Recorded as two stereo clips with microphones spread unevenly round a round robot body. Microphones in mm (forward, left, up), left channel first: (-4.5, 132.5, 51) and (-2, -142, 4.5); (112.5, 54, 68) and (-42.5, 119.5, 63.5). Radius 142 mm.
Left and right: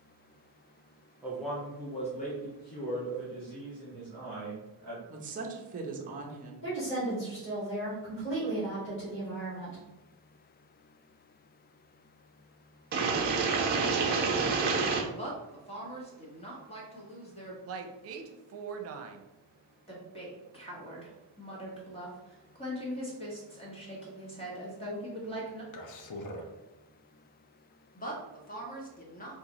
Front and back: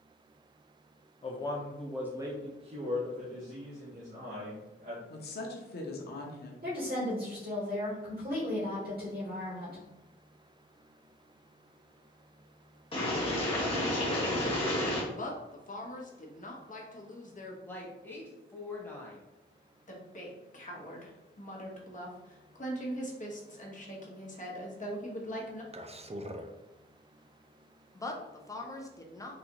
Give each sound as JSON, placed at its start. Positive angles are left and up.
{"t": 1.2, "sound": "a man speaking", "azimuth_deg": -25, "distance_m": 0.7}
{"t": 5.1, "sound": "a woman speaking", "azimuth_deg": -35, "distance_m": 0.6}
{"t": 6.6, "sound": "a woman speaking", "azimuth_deg": 140, "distance_m": 1.5}
{"t": 12.9, "sound": "boiling", "azimuth_deg": -50, "distance_m": 0.5}
{"t": 15.1, "sound": "a woman speaking", "azimuth_deg": 20, "distance_m": 0.9}
{"t": 17.7, "sound": "a woman speaking", "azimuth_deg": -100, "distance_m": 0.6}
{"t": 19.9, "sound": "a woman speaking", "azimuth_deg": 20, "distance_m": 1.1}
{"t": 25.7, "sound": "a man speaking", "azimuth_deg": 105, "distance_m": 0.5}
{"t": 27.9, "sound": "a woman speaking", "azimuth_deg": 40, "distance_m": 0.7}